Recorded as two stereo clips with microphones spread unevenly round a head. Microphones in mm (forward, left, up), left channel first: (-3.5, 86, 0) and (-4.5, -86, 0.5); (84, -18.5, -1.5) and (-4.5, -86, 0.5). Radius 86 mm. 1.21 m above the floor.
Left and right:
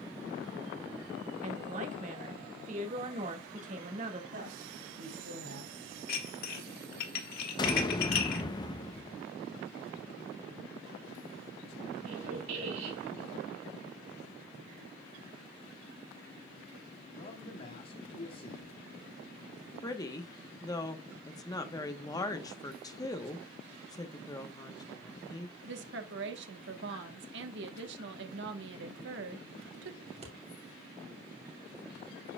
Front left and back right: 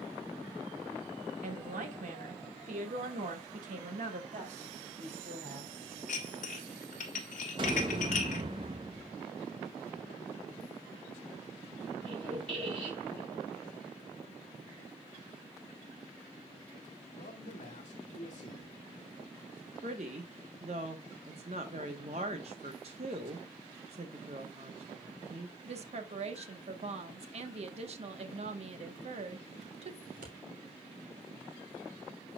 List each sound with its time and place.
1.4 s a woman speaking: 140° right, 1.9 m
4.3 s a woman speaking: 125° right, 5.5 m
6.1 s dishes clattering: 50° left, 1.8 m
7.6 s an explosion: 155° left, 0.7 m
12.0 s a squeak: 100° right, 5 m
17.1 s a man speaking: 50° left, 1.8 m
19.8 s a woman speaking: 160° left, 1.1 m
25.6 s a woman speaking: 115° right, 1.2 m
30.1 s scissors: 150° right, 2.5 m